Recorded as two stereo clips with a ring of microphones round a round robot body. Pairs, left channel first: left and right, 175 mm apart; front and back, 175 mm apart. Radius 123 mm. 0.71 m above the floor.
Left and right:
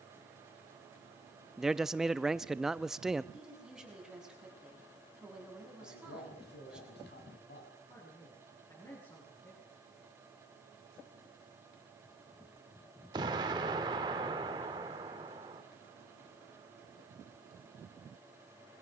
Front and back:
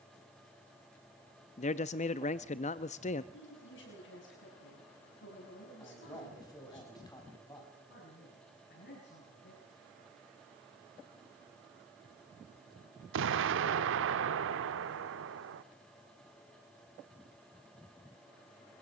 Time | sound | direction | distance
1.6 | a man speaking | 5° right | 0.5 m
3.3 | a woman speaking | 5° right | 7.5 m
5.8 | a man speaking | 70° left | 6 m
7.9 | a man speaking | 20° left | 8.5 m
13.1 | an explosion | 165° right | 0.8 m